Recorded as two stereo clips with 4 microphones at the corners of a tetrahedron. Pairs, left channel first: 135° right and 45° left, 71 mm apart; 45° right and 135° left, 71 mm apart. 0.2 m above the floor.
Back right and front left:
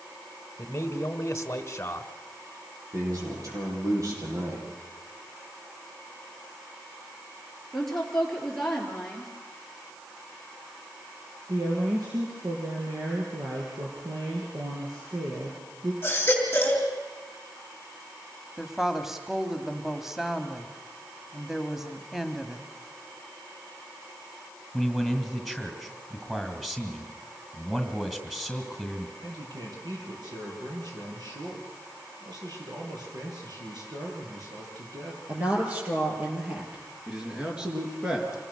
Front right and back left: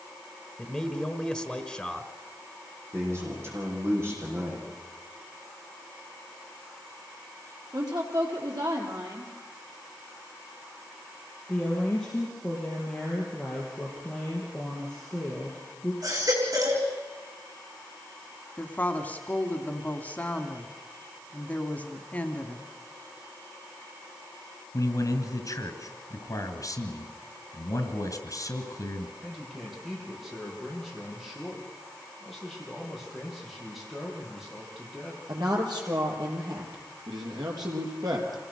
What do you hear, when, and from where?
0.6 s a man speaking: 130° right, 1.2 m
2.9 s a man speaking: 80° left, 7.5 m
7.7 s a woman speaking: 140° left, 4.5 m
11.5 s a woman speaking: 35° left, 3.5 m
16.0 s a baby crying: 165° left, 4.5 m
18.6 s a woman speaking: 35° right, 1.3 m
24.7 s a man speaking: 40° right, 2 m
29.2 s a man speaking: 45° left, 6 m
35.3 s a woman speaking: 115° left, 5.5 m
37.1 s a man speaking: 120° left, 4 m